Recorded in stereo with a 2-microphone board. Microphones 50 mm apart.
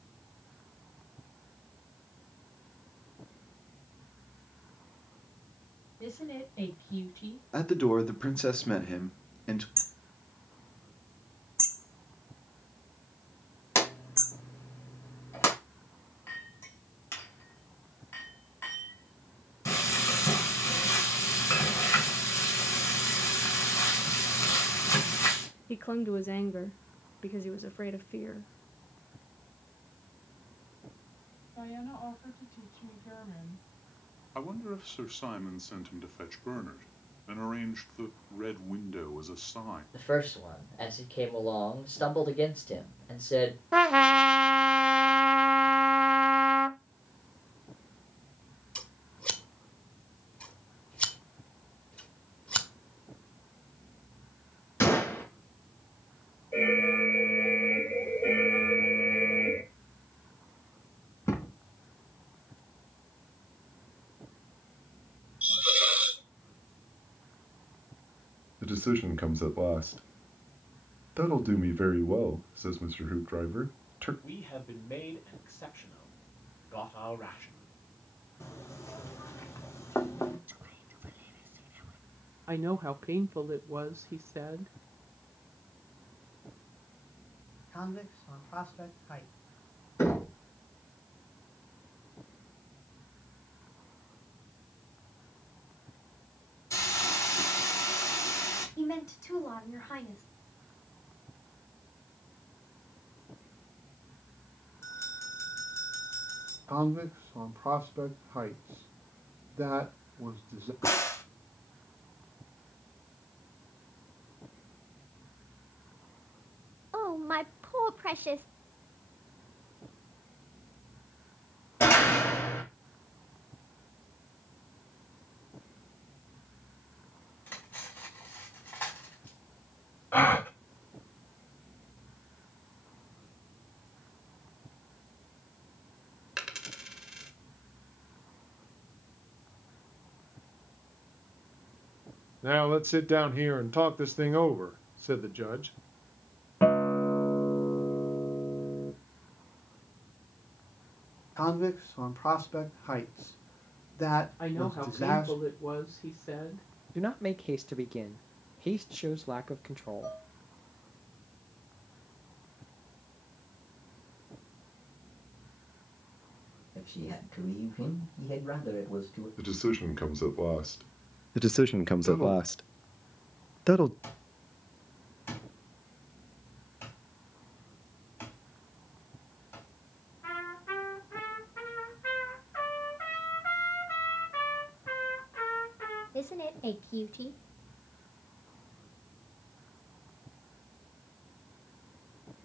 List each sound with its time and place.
6.0 s a woman speaking: 80° left, 6 m
7.5 s a man speaking: 20° left (ahead or behind), 1.8 m
9.8 s hammering: 55° right (ahead or behind), 1.7 m
13.8 s a drawer: 55° left (ahead or behind), 4.5 m
16.3 s a clink: 55° left (ahead or behind), 5.5 m
19.6 s frying: 80° left, 5 m
25.7 s a woman speaking: 45° left (ahead or behind), 1.0 m
31.6 s a woman speaking: 75° left (ahead or behind), 6.5 m
34.4 s a man speaking: 5° left (ahead or behind), 1.6 m
39.9 s a man speaking: 30° left (ahead or behind), 3 m
43.7 s a trumpet: 15° right (ahead or behind), 0.7 m
48.8 s scissors: 20° left (ahead or behind), 1.2 m
54.8 s a gunshot: 50° left (ahead or behind), 3.5 m
56.5 s an alarm: 40° left (ahead or behind), 1.9 m
61.3 s a thud: 75° left (ahead or behind), 2.5 m
65.4 s a hiss: 30° right (ahead or behind), 0.8 m
68.6 s a man speaking: 40° right (ahead or behind), 1.7 m
74.2 s a man speaking: 55° left (ahead or behind), 4.5 m
78.4 s knocking: 70° left (ahead or behind), 2.5 m
80.5 s whispering: 40° right (ahead or behind), 0.8 m
82.5 s a woman speaking: 60° right (ahead or behind), 0.7 m
87.7 s a man speaking: 30° left (ahead or behind), 3.5 m
90.0 s knocking: 65° left (ahead or behind), 5.5 m
96.7 s a hiss: 85° left, 4 m
98.8 s a woman speaking: 70° left (ahead or behind), 6 m
104.8 s a bell: 75° left (ahead or behind), 2 m
106.7 s a man speaking: 60° right (ahead or behind), 1.2 m
110.8 s a crack: 80° left, 1.6 m
116.9 s a woman speaking: 35° right (ahead or behind), 0.6 m
121.8 s a door slam: 50° left (ahead or behind), 4.5 m
127.5 s cutlery clinking: 40° left (ahead or behind), 4 m
130.1 s a gasp: 45° left (ahead or behind), 1.1 m
136.4 s a dropped coin: 10° right (ahead or behind), 1.8 m
142.4 s a man speaking: 45° right (ahead or behind), 1.0 m
146.6 s a guitar: 50° left (ahead or behind), 1.9 m
151.4 s a man speaking: 65° left (ahead or behind), 1.9 m
154.4 s a woman speaking: 50° left (ahead or behind), 3 m
156.9 s a man speaking: 5° right (ahead or behind), 0.6 m
160.0 s dishes clattering: 55° left (ahead or behind), 6 m
166.8 s a man speaking: 70° left (ahead or behind), 5 m
169.4 s a man speaking: 15° left (ahead or behind), 2 m
171.3 s a man speaking: 10° left (ahead or behind), 0.5 m
174.0 s an alarm clock: 50° left (ahead or behind), 3.5 m
180.2 s a trumpet: 60° left (ahead or behind), 5.5 m
186.1 s a woman speaking: 60° left (ahead or behind), 1.5 m